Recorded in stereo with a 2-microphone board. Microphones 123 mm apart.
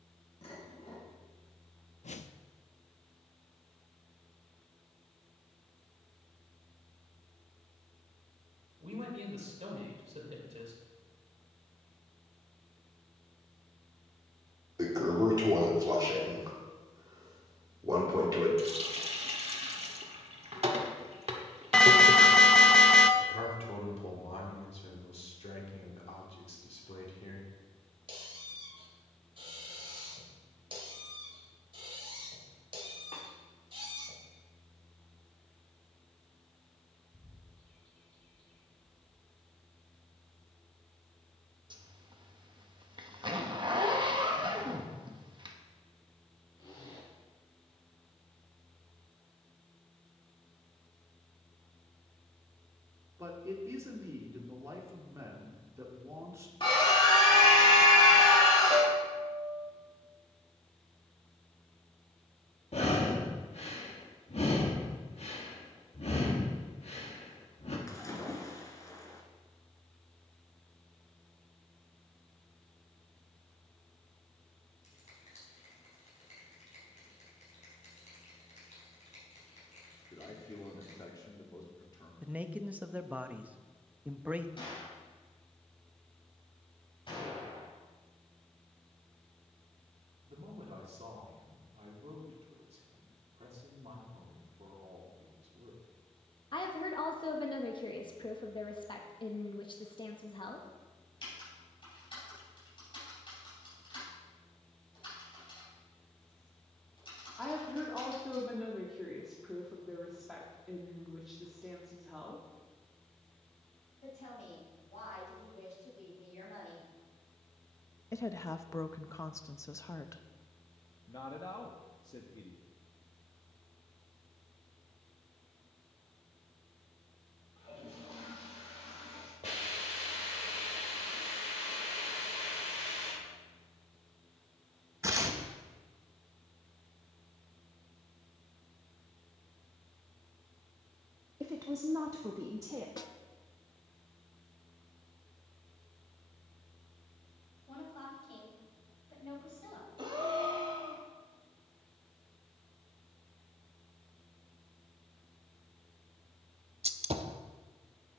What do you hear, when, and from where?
0.4 s dishes clattering: 55° left (ahead or behind), 5 m
2.0 s a whoosh: 75° left (ahead or behind), 0.5 m
8.8 s a man speaking: 70° right (ahead or behind), 2.5 m
14.8 s a toilet flushing: 35° right (ahead or behind), 2 m
18.6 s a running tap: 60° right (ahead or behind), 1.2 m
21.7 s an alarm: 5° left (ahead or behind), 0.7 m
23.2 s a man speaking: 65° left (ahead or behind), 2.5 m
28.1 s a squeak: 45° right (ahead or behind), 3 m
33.1 s a snare drum: 65° left (ahead or behind), 1.7 m
37.1 s a bird: 10° left (ahead or behind), 5 m
41.7 s a zipper: 40° right (ahead or behind), 1.1 m
46.6 s a zipper: 40° left (ahead or behind), 3.5 m
53.2 s a man speaking: 25° right (ahead or behind), 2.0 m
56.6 s a scream: 45° left (ahead or behind), 1.7 m
58.7 s a piano: 45° right (ahead or behind), 1.6 m
62.7 s breathing: 60° left (ahead or behind), 1.5 m
67.9 s a splash: 25° left (ahead or behind), 1.8 m
74.8 s a finger snap: 80° left, 5 m
80.1 s a man speaking: 30° left (ahead or behind), 2.0 m
82.2 s a man speaking: 15° right (ahead or behind), 0.6 m
84.6 s a gunshot: 45° left (ahead or behind), 4.5 m
90.3 s a man speaking: 65° right (ahead or behind), 2.5 m
96.5 s a woman speaking: 40° left (ahead or behind), 1.0 m
101.2 s typing on a keyboard: 45° left (ahead or behind), 6 m
107.4 s a woman speaking: centre (ahead or behind), 1.3 m
114.0 s a woman speaking: 80° left, 5.5 m
118.1 s a woman speaking: 25° left (ahead or behind), 0.5 m
121.1 s a man speaking: 35° left (ahead or behind), 0.8 m
127.6 s a toilet flushing: 55° left (ahead or behind), 2 m
129.4 s a hiss: 75° left (ahead or behind), 3.5 m
135.0 s tearing paper: 25° right (ahead or behind), 0.8 m
141.4 s a woman speaking: 25° right (ahead or behind), 0.7 m
143.0 s a snare drum: 35° left (ahead or behind), 0.5 m
147.7 s a woman speaking: 50° left (ahead or behind), 3.5 m
150.0 s a gasp: 40° right (ahead or behind), 2.0 m
156.8 s a gunshot: 60° right (ahead or behind), 0.5 m